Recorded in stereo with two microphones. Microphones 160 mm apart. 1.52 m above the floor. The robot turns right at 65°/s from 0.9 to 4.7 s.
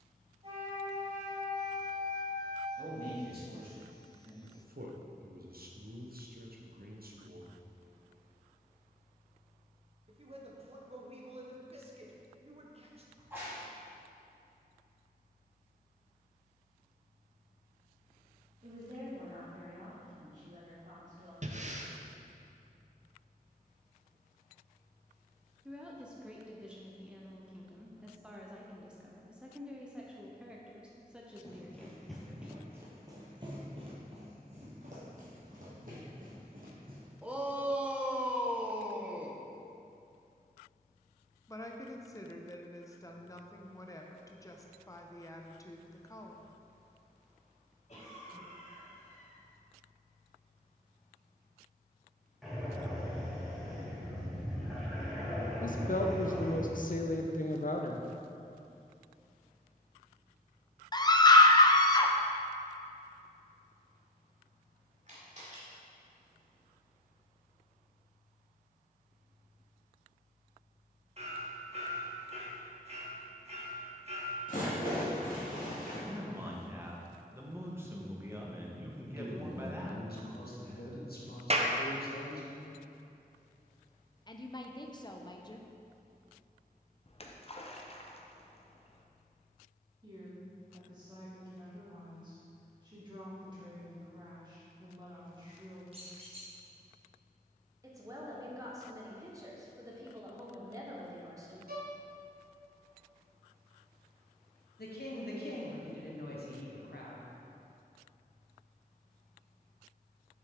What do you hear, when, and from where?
0.4 s a flute: 50° right, 1.9 m; by 2.7 s 65° left, 1.9 m
2.8 s a man speaking: 125° right, 2 m; by 4.3 s 25° right, 2 m
4.4 s a man speaking: 55° right (ahead or behind), 0.8 m; by 7.6 s 70° right (ahead or behind), 0.8 m
10.1 s a man speaking: 40° right (ahead or behind), 1.0 m
13.2 s a crack: 15° right (ahead or behind), 1.8 m
18.6 s a woman speaking: 50° right (ahead or behind), 2.0 m
21.4 s breathing: 50° right (ahead or behind), 0.6 m
25.6 s a woman speaking: 5° right (ahead or behind), 0.6 m
31.4 s running footsteps: 15° left (ahead or behind), 1.6 m; by 37.0 s 65° right (ahead or behind), 3.5 m
37.2 s a shout: 10° right (ahead or behind), 0.8 m
41.5 s a woman speaking: 20° left (ahead or behind), 0.6 m
47.9 s a cough: 45° left (ahead or behind), 2 m
52.4 s breathing: centre (ahead or behind), 2 m
55.6 s a woman speaking: 55° left (ahead or behind), 0.6 m
60.9 s a scream: 25° left (ahead or behind), 0.6 m
65.1 s a camera shutter: 45° right (ahead or behind), 1.7 m
71.2 s hammering: 40° right (ahead or behind), 1.2 m
74.5 s a rattle: 55° left (ahead or behind), 2 m
76.1 s a man speaking: 15° right (ahead or behind), 1.0 m
79.0 s a man speaking: 75° left (ahead or behind), 1.3 m
81.5 s a clap: 40° right (ahead or behind), 0.6 m
84.3 s a woman speaking: 25° left (ahead or behind), 0.5 m
87.1 s a splash: 40° left (ahead or behind), 0.6 m
90.0 s a woman speaking: 30° right (ahead or behind), 2 m
95.9 s a squeak: 35° right (ahead or behind), 1.3 m
97.8 s a woman speaking: 20° right (ahead or behind), 1.2 m
101.7 s a violin: 70° right (ahead or behind), 0.8 m
104.8 s a woman speaking: 80° left, 1.1 m